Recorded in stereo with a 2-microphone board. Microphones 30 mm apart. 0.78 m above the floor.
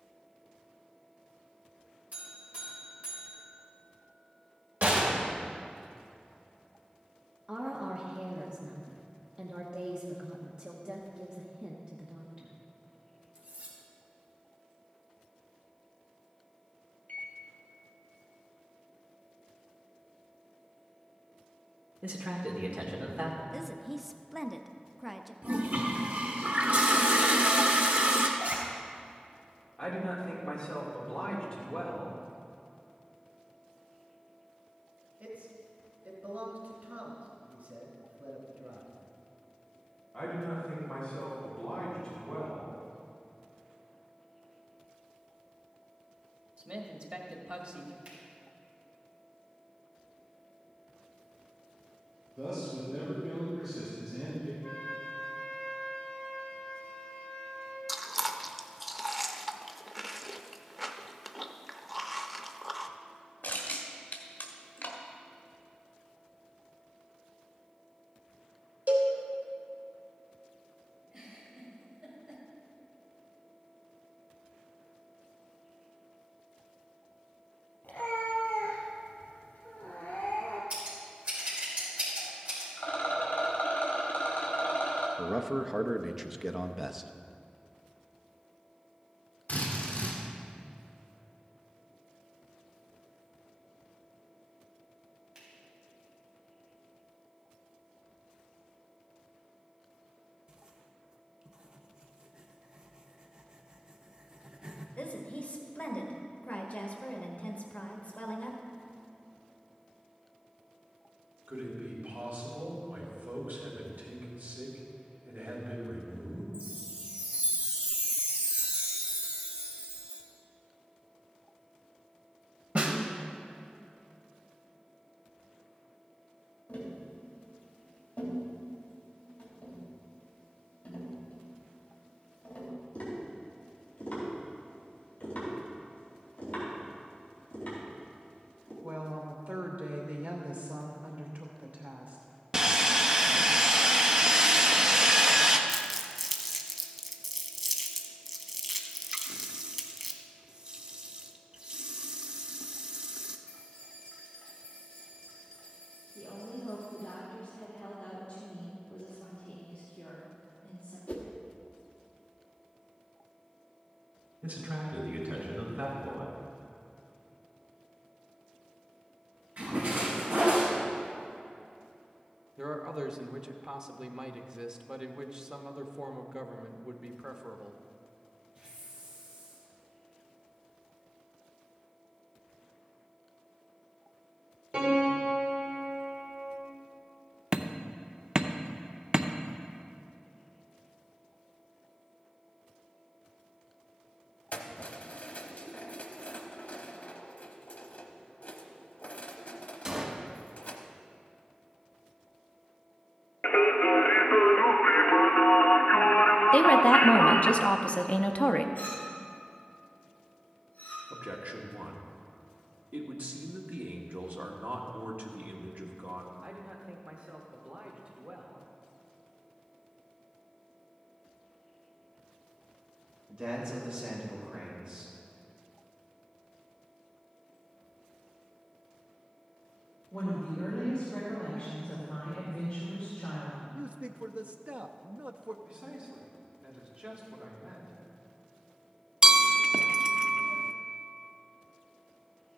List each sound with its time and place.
2.1 s a buzzer: 55° right (ahead or behind), 3.5 m
4.8 s a gunshot: 80° right, 2.5 m
7.5 s a woman speaking: 35° right (ahead or behind), 1.0 m
13.3 s cutlery clinking: 85° right, 3 m
17.1 s a microwave: 55° left (ahead or behind), 0.9 m
22.0 s a man speaking: 60° right (ahead or behind), 1.7 m
23.5 s a woman speaking: centre (ahead or behind), 0.5 m
25.4 s a toilet flushing: 60° right (ahead or behind), 1.1 m
28.4 s a zipper: 65° right (ahead or behind), 3 m
29.8 s a man speaking: 25° left (ahead or behind), 2.5 m
35.2 s a man speaking: 65° right (ahead or behind), 3.5 m
40.1 s a man speaking: 20° left (ahead or behind), 3.5 m
46.6 s a man speaking: 45° right (ahead or behind), 1.6 m
48.0 s a finger snap: 55° right (ahead or behind), 4 m
52.4 s a man speaking: 15° right (ahead or behind), 4 m
54.6 s a flute: 40° left (ahead or behind), 4 m
57.9 s chewing: centre (ahead or behind), 0.6 m
63.4 s crushing: 80° left, 1.3 m
68.9 s a cowbell: 75° right (ahead or behind), 2.5 m
71.1 s a giggle: 30° right (ahead or behind), 3.5 m
77.8 s a cat meowing: 85° left, 3.5 m
80.7 s scissors: 50° right (ahead or behind), 3.5 m
82.8 s a rattle: 65° left (ahead or behind), 2 m
85.2 s a man speaking: 10° right (ahead or behind), 0.5 m
89.5 s a drill: 55° left (ahead or behind), 2.5 m
95.3 s a finger snap: 25° right (ahead or behind), 3.5 m
100.5 s writing: 35° right (ahead or behind), 0.8 m
105.0 s a woman speaking: 50° left (ahead or behind), 1.4 m
111.5 s a man speaking: 80° right, 3.5 m
116.5 s a chime: 80° right, 4 m
122.8 s a snare drum: 50° right (ahead or behind), 1.3 m
126.7 s tapping: 45° left (ahead or behind), 3.5 m
132.9 s tapping: 45° left (ahead or behind), 4.5 m
138.8 s a woman speaking: 70° right (ahead or behind), 2.5 m
142.5 s sawing: 25° right (ahead or behind), 0.8 m
145.7 s crumpling: 5° right (ahead or behind), 1.0 m
149.1 s a running tap: 35° right (ahead or behind), 0.7 m
153.5 s keys jangling: 35° left (ahead or behind), 3.5 m
156.2 s a woman speaking: 50° left (ahead or behind), 2 m
161.1 s a whoosh: 55° left (ahead or behind), 1.2 m
164.4 s a man speaking: 65° right (ahead or behind), 3.5 m
169.6 s a splash: 60° right (ahead or behind), 4.5 m
172.6 s a man speaking: 25° right (ahead or behind), 0.7 m
178.6 s a hiss: 35° right (ahead or behind), 4.5 m
184.7 s a piano: 45° right (ahead or behind), 2 m
187.5 s hammering: 30° right (ahead or behind), 0.5 m
194.5 s keys jangling: 55° left (ahead or behind), 0.9 m
199.8 s a gunshot: 25° right (ahead or behind), 1.0 m
203.4 s singing: 55° left (ahead or behind), 0.7 m
206.5 s a woman speaking: 45° left (ahead or behind), 0.6 m
208.8 s a clink: 60° left (ahead or behind), 4 m
211.1 s a man speaking: 70° right (ahead or behind), 1.3 m
216.4 s a man speaking: 40° right (ahead or behind), 1.1 m
223.3 s a man speaking: 40° right (ahead or behind), 3.5 m
230.1 s a woman speaking: 35° left (ahead or behind), 2.5 m
233.8 s a man speaking: 50° right (ahead or behind), 0.6 m
235.7 s a man speaking: 45° right (ahead or behind), 2.5 m
239.2 s a bell: 25° right (ahead or behind), 0.5 m